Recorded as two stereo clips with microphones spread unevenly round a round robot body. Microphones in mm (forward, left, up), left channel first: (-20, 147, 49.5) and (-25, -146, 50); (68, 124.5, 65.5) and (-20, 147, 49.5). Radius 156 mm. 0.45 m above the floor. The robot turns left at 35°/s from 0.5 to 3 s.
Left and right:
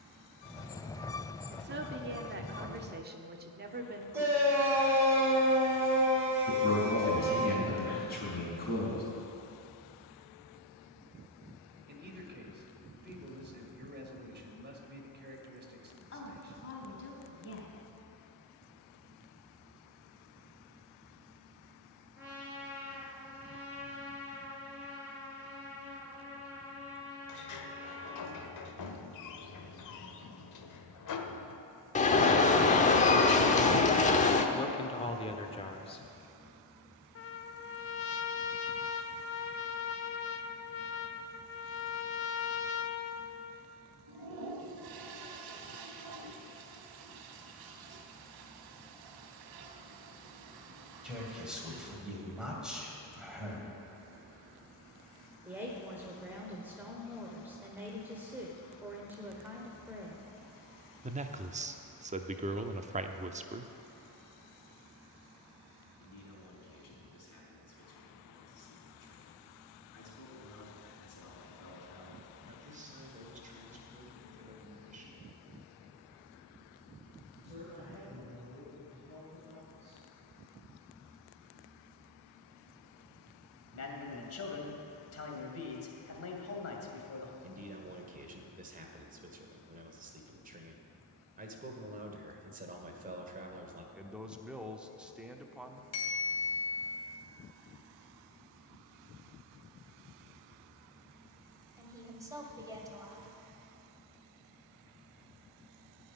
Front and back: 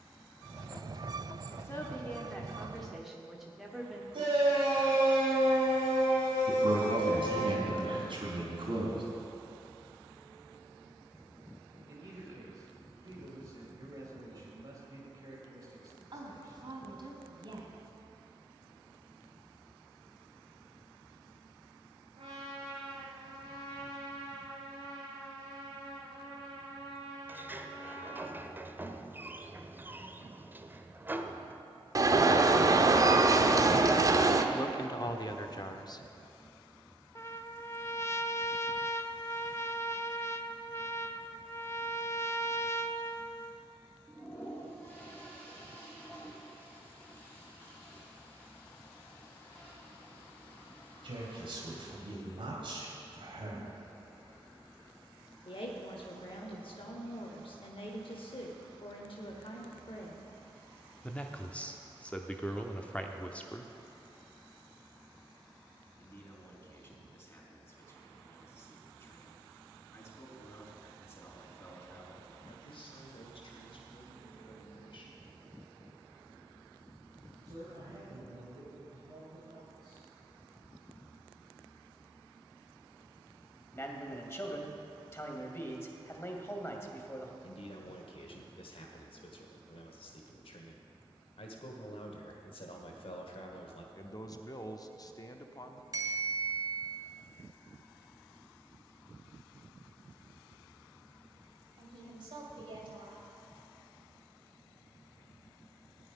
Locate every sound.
1.5 s a woman speaking: 70° right, 1.3 m; by 4.0 s 120° right, 1.3 m
4.1 s a shout: 175° right, 3 m
6.5 s a man speaking: 145° left, 4.5 m
11.9 s a man speaking: 145° right, 2.5 m
16.1 s a woman speaking: 135° left, 3.5 m
22.1 s a trumpet: 175° right, 4.5 m
27.3 s a sliding door: 100° left, 1.2 m
31.9 s an alarm: 145° left, 1.0 m
34.5 s a man speaking: 25° left, 1.2 m
37.1 s a trumpet: 55° left, 0.8 m
44.1 s a toilet flushing: 95° right, 1.3 m
51.0 s a man speaking: straight behind, 2.5 m
55.5 s a woman speaking: 10° right, 1.3 m
61.0 s a man speaking: 95° right, 0.7 m
66.0 s a man speaking: 45° left, 4.5 m
72.5 s a man speaking: 30° right, 2 m
77.4 s a man speaking: 160° right, 5 m
83.7 s a man speaking: 50° left, 2.5 m
87.4 s a man speaking: 30° right, 1.5 m
93.9 s a man speaking: 5° right, 1.0 m
95.9 s a bell: 125° left, 2.5 m
101.8 s a woman speaking: 170° right, 2 m